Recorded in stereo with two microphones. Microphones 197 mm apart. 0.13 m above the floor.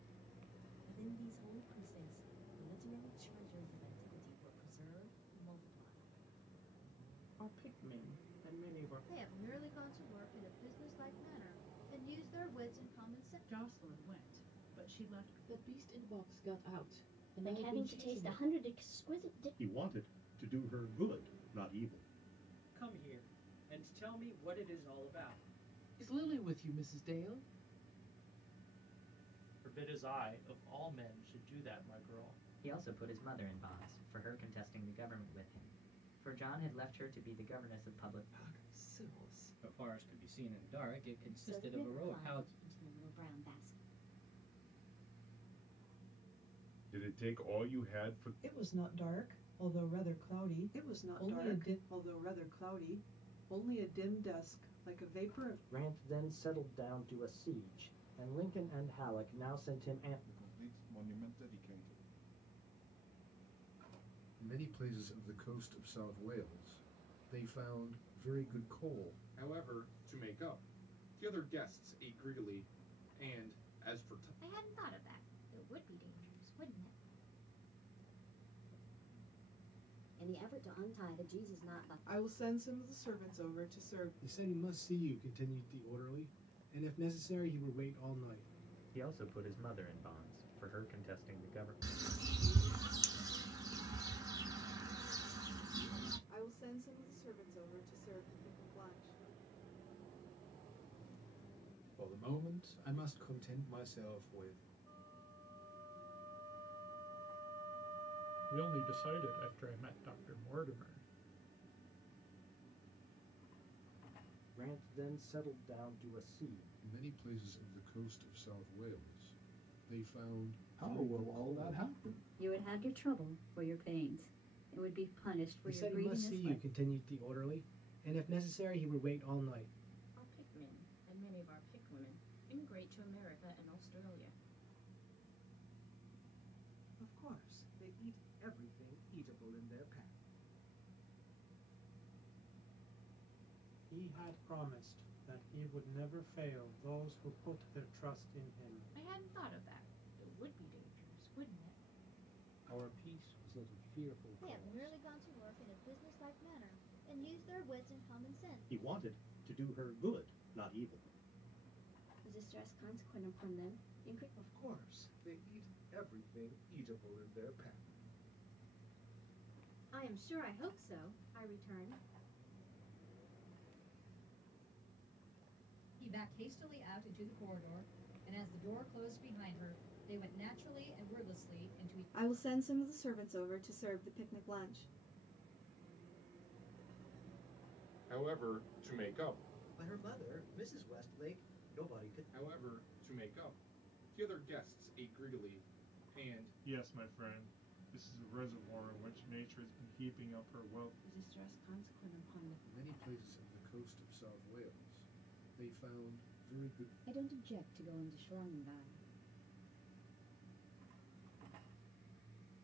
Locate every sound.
0.9 s a woman speaking: centre (ahead or behind), 2 m
7.4 s a woman speaking: 20° left (ahead or behind), 1.1 m
9.1 s a woman speaking: 15° left (ahead or behind), 1.1 m
13.5 s a woman speaking: 10° right (ahead or behind), 1.4 m
15.5 s a woman speaking: 20° right (ahead or behind), 1.8 m
17.4 s a woman speaking: 25° left (ahead or behind), 1.6 m
19.6 s a man speaking: 15° right (ahead or behind), 1.7 m
22.8 s a woman speaking: 10° right (ahead or behind), 2 m
26.0 s a woman speaking: centre (ahead or behind), 1.1 m
29.6 s a man speaking: centre (ahead or behind), 2 m
32.6 s a man speaking: 20° left (ahead or behind), 1.8 m
38.3 s a woman speaking: 5° left (ahead or behind), 1.8 m
39.6 s a man speaking: 20° right (ahead or behind), 1.4 m
41.4 s a woman speaking: 35° left (ahead or behind), 1.6 m
46.9 s a man speaking: 5° left (ahead or behind), 1.1 m
48.4 s a woman speaking: 40° left (ahead or behind), 1.6 m
50.7 s a woman speaking: 15° left (ahead or behind), 1.4 m
55.7 s a man speaking: 20° left (ahead or behind), 1.2 m
60.3 s a man speaking: 20° right (ahead or behind), 2 m
64.4 s a man speaking: 10° right (ahead or behind), 1.2 m
69.4 s a man speaking: 15° left (ahead or behind), 1.7 m
74.4 s a woman speaking: 15° left (ahead or behind), 1.2 m
80.2 s a woman speaking: 5° left (ahead or behind), 1.7 m
82.1 s a woman speaking: 25° left (ahead or behind), 1.2 m
84.2 s a man speaking: 15° left (ahead or behind), 1.8 m
88.9 s a man speaking: 5° left (ahead or behind), 1.1 m
91.8 s a bird: 20° right (ahead or behind), 0.5 m
96.3 s a woman speaking: 20° left (ahead or behind), 1.8 m
102.0 s a man speaking: 5° left (ahead or behind), 1.5 m
104.9 s a flute: 15° left (ahead or behind), 1.3 m
108.5 s a man speaking: 5° right (ahead or behind), 1.1 m
114.6 s a man speaking: 20° right (ahead or behind), 1.6 m
116.8 s a man speaking: 30° left (ahead or behind), 1.2 m
120.8 s a man speaking: 20° right (ahead or behind), 1.8 m
122.4 s a woman speaking: 10° left (ahead or behind), 1.1 m
125.7 s a man speaking: 5° left (ahead or behind), 1.2 m
130.2 s a woman speaking: 15° left (ahead or behind), 1.7 m
137.0 s a man speaking: 10° left (ahead or behind), 1.4 m
143.9 s a man speaking: 20° left (ahead or behind), 1.2 m
148.9 s a woman speaking: 20° left (ahead or behind), 1.3 m
152.7 s a man speaking: 10° left (ahead or behind), 2.0 m
154.4 s a woman speaking: 30° left (ahead or behind), 1.5 m
158.7 s a man speaking: 30° left (ahead or behind), 1.2 m
162.2 s a woman speaking: 20° left (ahead or behind), 1.8 m
164.4 s a man speaking: 5° right (ahead or behind), 1.7 m
169.9 s a woman speaking: 15° left (ahead or behind), 2.0 m
176.0 s a woman speaking: 45° left (ahead or behind), 1.8 m
182.1 s a woman speaking: 30° left (ahead or behind), 1.3 m
188.1 s a man speaking: 5° left (ahead or behind), 1.4 m
189.8 s a man speaking: 5° left (ahead or behind), 2 m
192.3 s a man speaking: 15° right (ahead or behind), 2 m
196.7 s a man speaking: 25° right (ahead or behind), 1.1 m
201.0 s a woman speaking: 30° left (ahead or behind), 1.5 m
202.7 s a man speaking: 15° left (ahead or behind), 1.3 m
207.1 s a woman speaking: 20° right (ahead or behind), 1.8 m